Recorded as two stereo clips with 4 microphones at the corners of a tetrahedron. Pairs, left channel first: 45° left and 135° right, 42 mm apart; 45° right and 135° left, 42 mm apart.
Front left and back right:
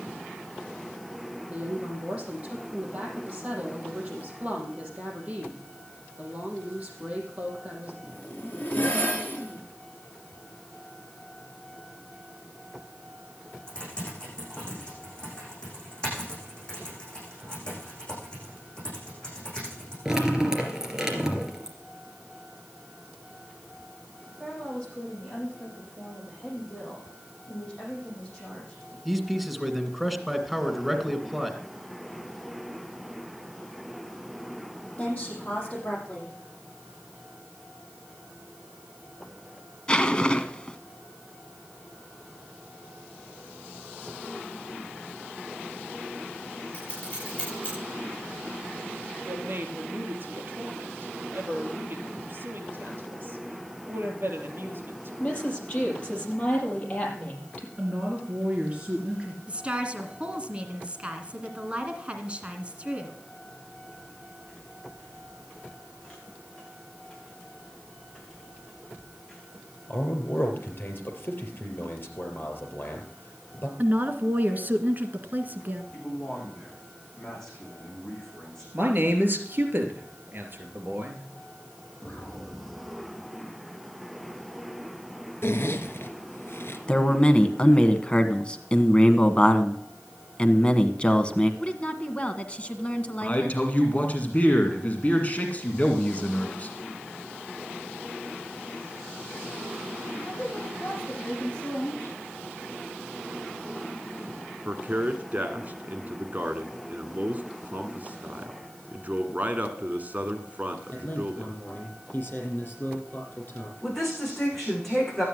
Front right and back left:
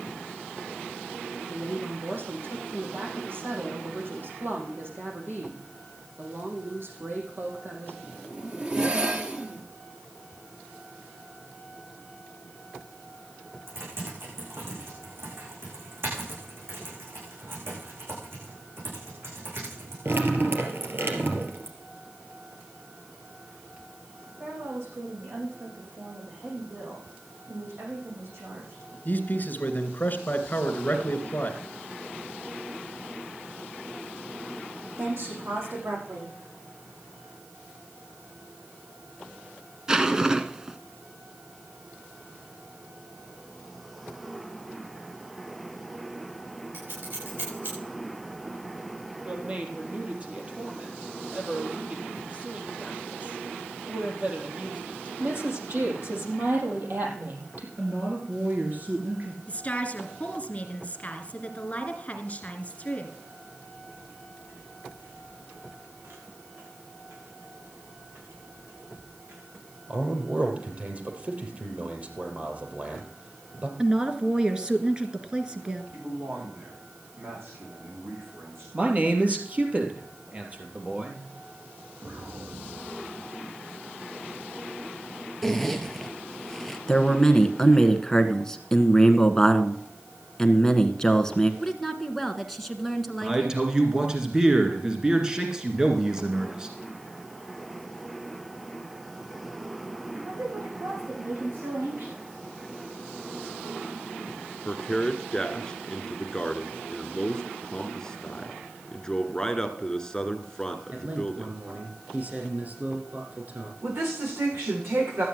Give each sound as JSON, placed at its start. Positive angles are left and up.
{"t": 1.5, "sound": "a woman speaking", "azimuth_deg": 165, "distance_m": 5.0}
{"t": 8.0, "sound": "a zipper", "azimuth_deg": 80, "distance_m": 2.5}
{"t": 13.7, "sound": "typing on a keyboard", "azimuth_deg": 115, "distance_m": 9.5}
{"t": 20.1, "sound": "dripping", "azimuth_deg": 150, "distance_m": 3.0}
{"t": 24.2, "sound": "a woman speaking", "azimuth_deg": 115, "distance_m": 8.5}
{"t": 29.1, "sound": "a man speaking", "azimuth_deg": -45, "distance_m": 1.8}
{"t": 35.0, "sound": "a woman speaking", "azimuth_deg": 105, "distance_m": 6.5}
{"t": 39.9, "sound": "a zipper", "azimuth_deg": 80, "distance_m": 0.8}
{"t": 46.7, "sound": "scissors", "azimuth_deg": 105, "distance_m": 9.0}
{"t": 49.2, "sound": "a woman speaking", "azimuth_deg": -170, "distance_m": 3.0}
{"t": 55.2, "sound": "a woman speaking", "azimuth_deg": 105, "distance_m": 5.0}
{"t": 57.8, "sound": "a woman speaking", "azimuth_deg": 160, "distance_m": 2.5}
{"t": 59.5, "sound": "a woman speaking", "azimuth_deg": -85, "distance_m": 1.8}
{"t": 63.4, "sound": "footsteps", "azimuth_deg": 110, "distance_m": 8.5}
{"t": 69.9, "sound": "a man speaking", "azimuth_deg": 85, "distance_m": 3.5}
{"t": 73.8, "sound": "a woman speaking", "azimuth_deg": -165, "distance_m": 1.5}
{"t": 75.9, "sound": "a man speaking", "azimuth_deg": 120, "distance_m": 10.0}
{"t": 78.7, "sound": "a man speaking", "azimuth_deg": -175, "distance_m": 3.0}
{"t": 82.0, "sound": "an explosion", "azimuth_deg": 105, "distance_m": 4.0}
{"t": 85.4, "sound": "a zipper", "azimuth_deg": 40, "distance_m": 1.2}
{"t": 86.9, "sound": "a man speaking", "azimuth_deg": 15, "distance_m": 1.1}
{"t": 91.6, "sound": "a woman speaking", "azimuth_deg": 40, "distance_m": 1.5}
{"t": 93.2, "sound": "a man speaking", "azimuth_deg": 70, "distance_m": 1.8}
{"t": 100.2, "sound": "a woman speaking", "azimuth_deg": 115, "distance_m": 9.5}
{"t": 104.7, "sound": "a man speaking", "azimuth_deg": -115, "distance_m": 1.4}
{"t": 110.9, "sound": "a man speaking", "azimuth_deg": 90, "distance_m": 5.5}
{"t": 113.8, "sound": "a woman speaking", "azimuth_deg": 125, "distance_m": 9.5}